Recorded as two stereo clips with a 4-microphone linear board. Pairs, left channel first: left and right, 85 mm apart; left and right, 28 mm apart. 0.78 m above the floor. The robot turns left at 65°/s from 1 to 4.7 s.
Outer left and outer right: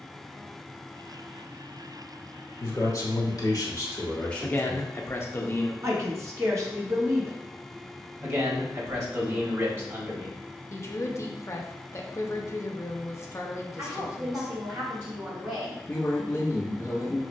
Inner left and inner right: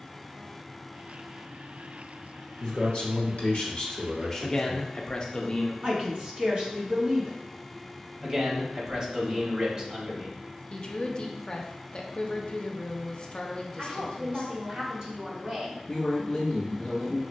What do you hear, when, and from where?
2.6 s a man speaking: 135° left, 1.1 m; by 4.9 s 5° right, 1.1 m
4.4 s a man speaking: 20° left (ahead or behind), 0.7 m; by 5.7 s 25° left (ahead or behind), 0.7 m
5.8 s a woman speaking: 40° right (ahead or behind), 1.1 m
8.2 s a man speaking: 30° right (ahead or behind), 1.4 m
10.7 s a woman speaking: 35° left (ahead or behind), 0.7 m
13.8 s a woman speaking: 50° right (ahead or behind), 1.8 m
15.9 s a man speaking: 25° left (ahead or behind), 1.1 m